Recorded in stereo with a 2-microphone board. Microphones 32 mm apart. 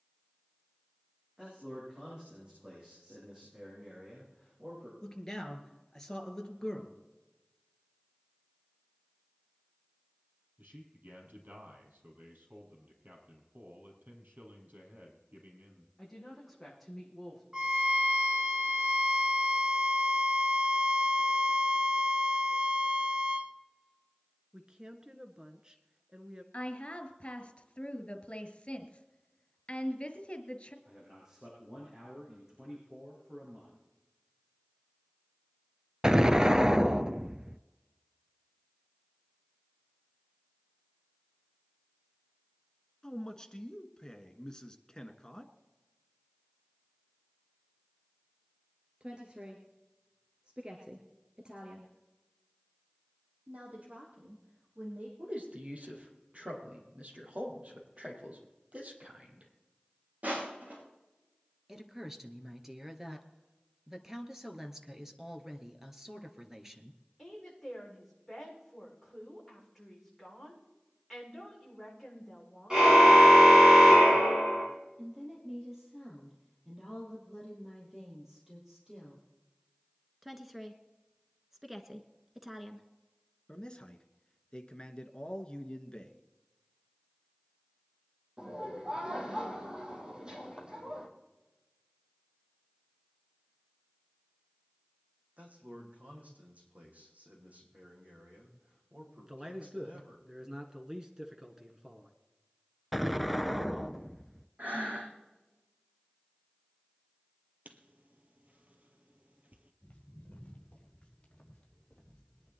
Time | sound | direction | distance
1.4 | a man speaking | 35° right (ahead or behind) | 9 m
5.0 | a man speaking | 10° left (ahead or behind) | 2.5 m
10.6 | a man speaking | 70° right (ahead or behind) | 4.5 m
16.0 | a woman speaking | centre (ahead or behind) | 7 m
17.5 | a violin | 25° right (ahead or behind) | 1.1 m
24.5 | a woman speaking | 30° right (ahead or behind) | 1.4 m
26.5 | a woman speaking | 40° left (ahead or behind) | 1.6 m
30.9 | a man speaking | 20° right (ahead or behind) | 5.5 m
36.0 | an explosion | 25° right (ahead or behind) | 0.5 m
43.0 | a man speaking | 20° left (ahead or behind) | 1.2 m
49.0 | a woman speaking | 35° right (ahead or behind) | 1.9 m
53.5 | a woman speaking | 60° right (ahead or behind) | 4 m
55.2 | a man speaking | 45° right (ahead or behind) | 4.5 m
60.2 | crushing | 55° right (ahead or behind) | 6 m
61.7 | a woman speaking | 10° right (ahead or behind) | 1.7 m
67.2 | a woman speaking | centre (ahead or behind) | 9.5 m
72.7 | a car horn | 25° right (ahead or behind) | 7 m
75.0 | a woman speaking | 15° right (ahead or behind) | 3.5 m
80.2 | a woman speaking | 5° right (ahead or behind) | 1.3 m
83.5 | a man speaking | 30° left (ahead or behind) | 1.2 m
88.4 | laughter | 30° right (ahead or behind) | 4 m
95.4 | a man speaking | 55° right (ahead or behind) | 5.5 m
99.2 | a man speaking | 20° right (ahead or behind) | 1.3 m
102.9 | an explosion | centre (ahead or behind) | 0.6 m
104.6 | breathing | 65° right (ahead or behind) | 3 m
107.7 | writing | 55° right (ahead or behind) | 1.7 m
109.8 | footsteps | 40° left (ahead or behind) | 6 m